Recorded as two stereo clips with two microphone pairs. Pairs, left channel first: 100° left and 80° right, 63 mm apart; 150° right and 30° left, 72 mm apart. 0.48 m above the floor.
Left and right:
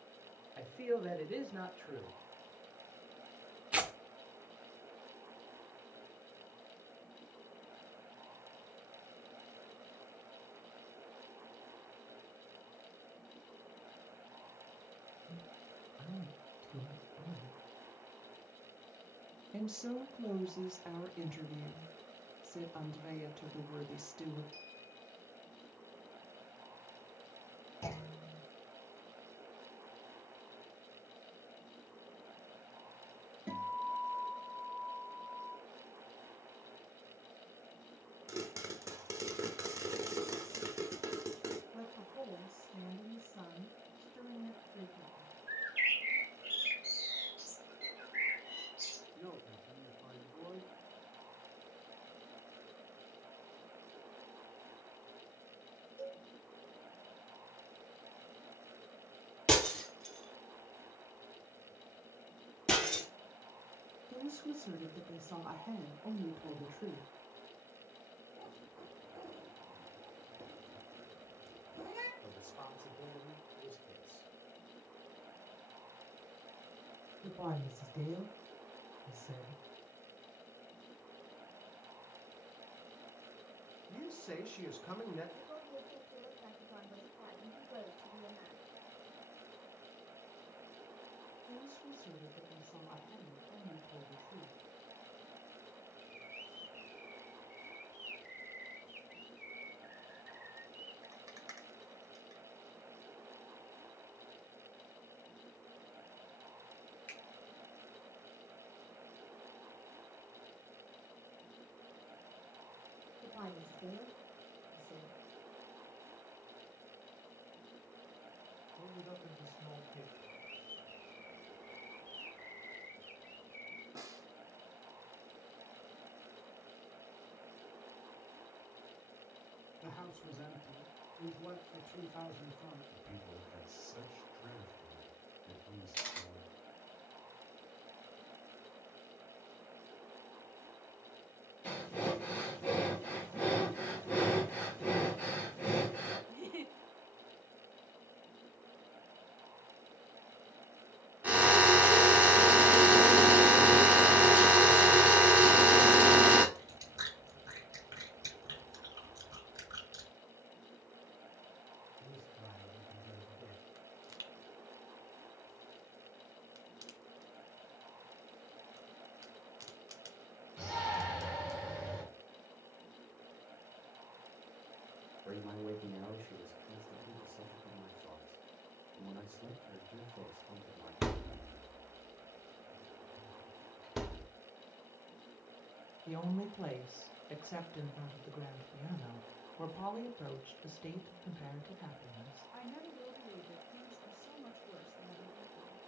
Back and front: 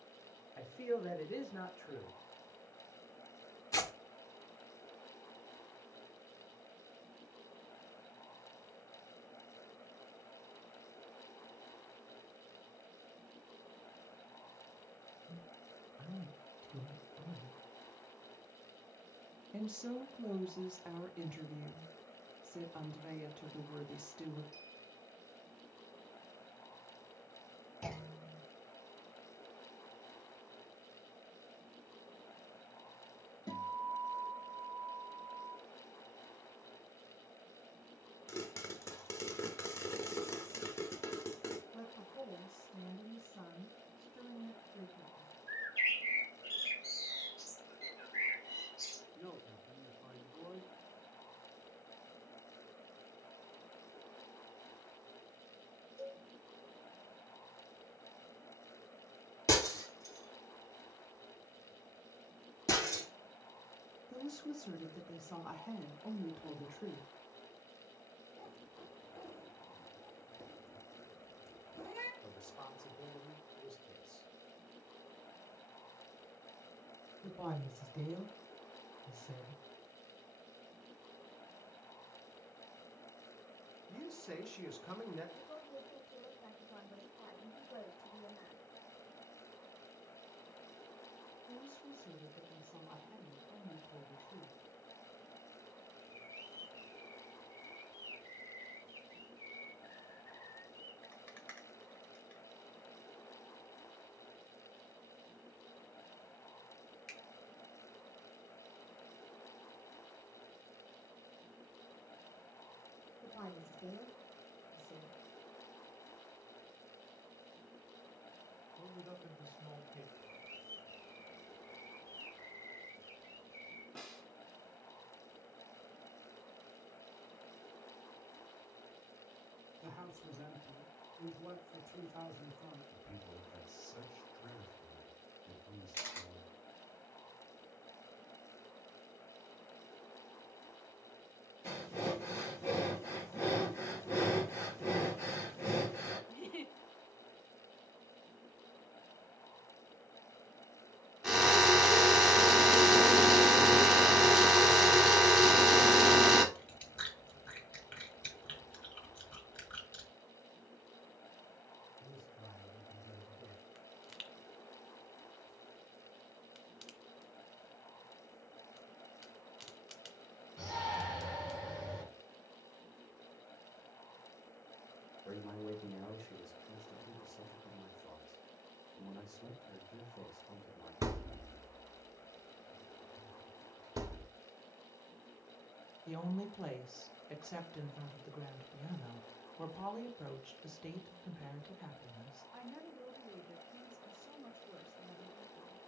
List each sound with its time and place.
0.6 s a man speaking: 145° right, 1.0 m
3.7 s tearing paper: 150° right, 0.6 m
15.3 s a man speaking: 25° right, 1.1 m
19.5 s a woman speaking: 10° right, 0.7 m
24.5 s a clink: 125° right, 1.9 m
27.8 s a clunk: 130° left, 0.6 m
33.5 s a guitar: 150° right, 1.5 m
38.3 s a pop: 110° right, 0.7 m
41.7 s a woman speaking: 175° right, 2 m
45.5 s a bird: 145° right, 2 m
49.1 s a man speaking: 70° right, 0.8 m
56.0 s a cowbell: 160° left, 1.9 m
59.5 s breaking glass: 175° left, 2 m
64.1 s a woman speaking: 70° right, 0.9 m
68.4 s a cat meowing: 105° right, 1.0 m
72.2 s a man speaking: 135° left, 1.2 m
77.2 s a woman speaking: 75° right, 1.6 m
83.9 s a man speaking: 135° left, 1.1 m
85.4 s a woman speaking: 130° right, 2.0 m
91.5 s a woman speaking: 150° left, 2.0 m
96.0 s a bird: 165° right, 1.1 m
101.0 s a rattle: 85° right, 1.1 m
107.1 s a finger snap: 130° left, 1.1 m
113.2 s a woman speaking: 130° right, 1.5 m
118.8 s a man speaking: 90° left, 1.0 m
120.1 s a bird: 165° left, 1.7 m
124.0 s a snare drum: 65° right, 0.8 m
129.8 s a man speaking: 45° left, 1.8 m
132.9 s a man speaking: 170° right, 3 m
135.9 s a camera shutter: 160° left, 1.2 m
141.6 s breathing: 160° left, 1.8 m
146.3 s a giggle: 95° right, 0.5 m
151.2 s a drill: 50° right, 1.1 m
156.6 s chewing: 80° right, 1.5 m
162.0 s a man speaking: straight behind, 2.5 m
163.8 s a pop: 60° right, 0.8 m
170.6 s a shout: 160° right, 3 m
175.2 s a man speaking: 140° right, 1.6 m
181.0 s a thud: 5° left, 0.6 m
186.1 s a woman speaking: 135° left, 1.1 m
192.5 s a woman speaking: 90° left, 0.9 m